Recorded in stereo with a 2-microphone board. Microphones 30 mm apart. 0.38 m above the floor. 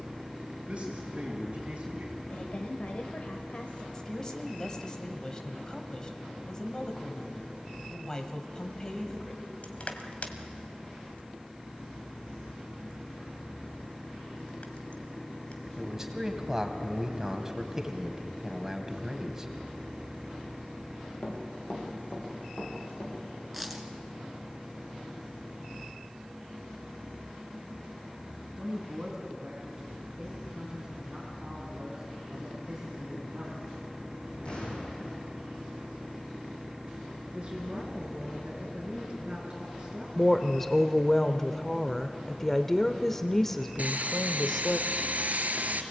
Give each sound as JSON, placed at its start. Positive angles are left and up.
{"t": 0.7, "sound": "a man speaking", "side_deg": -35, "distance_m": 7.5}
{"t": 2.3, "sound": "a woman speaking", "side_deg": 50, "distance_m": 1.6}
{"t": 3.9, "sound": "a woman speaking", "side_deg": 25, "distance_m": 2.5}
{"t": 9.6, "sound": "crushing", "side_deg": 50, "distance_m": 1.8}
{"t": 15.8, "sound": "a man speaking", "side_deg": -15, "distance_m": 2.0}
{"t": 21.2, "sound": "running footsteps", "side_deg": 45, "distance_m": 5.0}
{"t": 23.5, "sound": "a dropped coin", "side_deg": 0, "distance_m": 2.0}
{"t": 28.6, "sound": "a man speaking", "side_deg": -20, "distance_m": 3.0}
{"t": 34.5, "sound": "an explosion", "side_deg": 35, "distance_m": 6.0}
{"t": 37.3, "sound": "a woman speaking", "side_deg": -35, "distance_m": 6.0}
{"t": 40.1, "sound": "a woman speaking", "side_deg": 10, "distance_m": 0.8}
{"t": 43.8, "sound": "sawing", "side_deg": -65, "distance_m": 1.5}